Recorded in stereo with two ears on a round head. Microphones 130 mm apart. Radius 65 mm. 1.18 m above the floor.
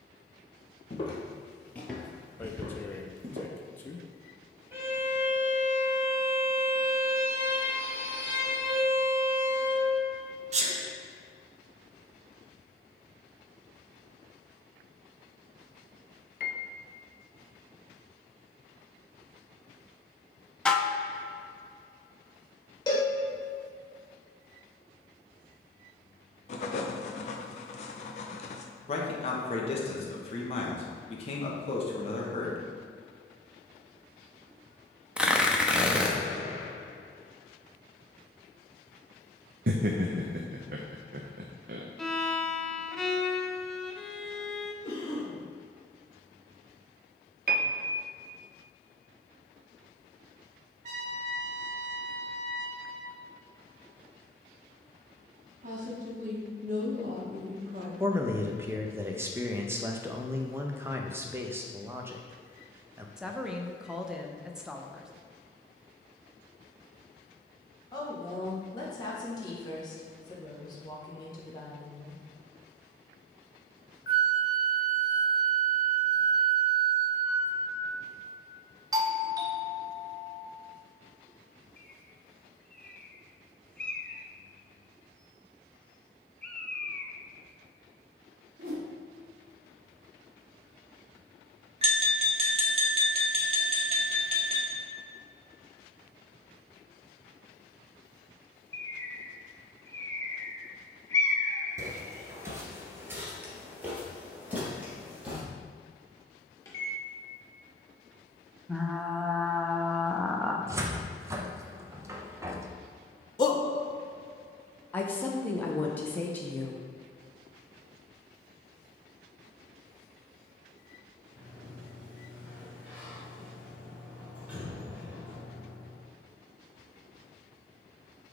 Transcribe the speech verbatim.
Open take two. Striking out for a distance of three miles, we came up close to another herd. Positively no law will be required. Formerly, it appeared that experience left only one kind of space for logic. Savarine called in at Stalingrad. Oh, well, let's have some tea first, said Rose, walking into the dining room. I've something I want to say to you.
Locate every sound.
0.9 s footsteps: 35° left (ahead or behind), 1.6 m; by 3.4 s 45° right (ahead or behind), 1.6 m
2.4 s tearing paper: 15° left (ahead or behind), 0.6 m
4.7 s a violin: 15° right (ahead or behind), 1.2 m
10.5 s a sneeze: 50° right (ahead or behind), 1.2 m
16.4 s a piano: 65° left (ahead or behind), 0.7 m
20.6 s dishes clattering: 5° left (ahead or behind), 0.7 m
22.9 s a cowbell: 30° left (ahead or behind), 1.9 m
26.5 s writing: 50° left (ahead or behind), 0.7 m
28.9 s a man speaking: 40° left (ahead or behind), 1.4 m
35.2 s tearing paper: 5° right (ahead or behind), 0.7 m
39.7 s laughter: 65° right (ahead or behind), 0.5 m
42.0 s a violin: 5° left (ahead or behind), 0.6 m
44.8 s a cough: 40° left (ahead or behind), 2 m
47.5 s a piano: 70° right (ahead or behind), 0.9 m
50.8 s a trumpet: 55° right (ahead or behind), 2 m
55.6 s a woman speaking: 55° right (ahead or behind), 1.4 m
58.0 s a man speaking: 15° right (ahead or behind), 0.7 m
63.2 s a woman speaking: 5° right (ahead or behind), 0.6 m
67.9 s a woman speaking: 30° left (ahead or behind), 1.3 m
74.1 s a flute: 65° left (ahead or behind), 1.1 m
78.9 s a doorbell: 25° right (ahead or behind), 0.6 m
81.8 s a bird: 10° left (ahead or behind), 0.6 m
88.6 s a whoosh: 60° right (ahead or behind), 1.4 m
91.8 s tapping: 40° right (ahead or behind), 1.3 m
98.7 s a bird: 20° left (ahead or behind), 0.9 m
101.8 s footsteps: 20° right (ahead or behind), 1.2 m; by 105.4 s 10° right (ahead or behind), 2.5 m
106.7 s a microwave: 20° left (ahead or behind), 1.5 m
108.7 s frying: centre (ahead or behind), 0.6 m
110.7 s a cupboard door: 20° right (ahead or behind), 0.5 m
113.4 s a shout: 30° left (ahead or behind), 1.0 m
114.9 s a woman speaking: 10° left (ahead or behind), 0.7 m
121.3 s a sliding door: 10° right (ahead or behind), 2.5 m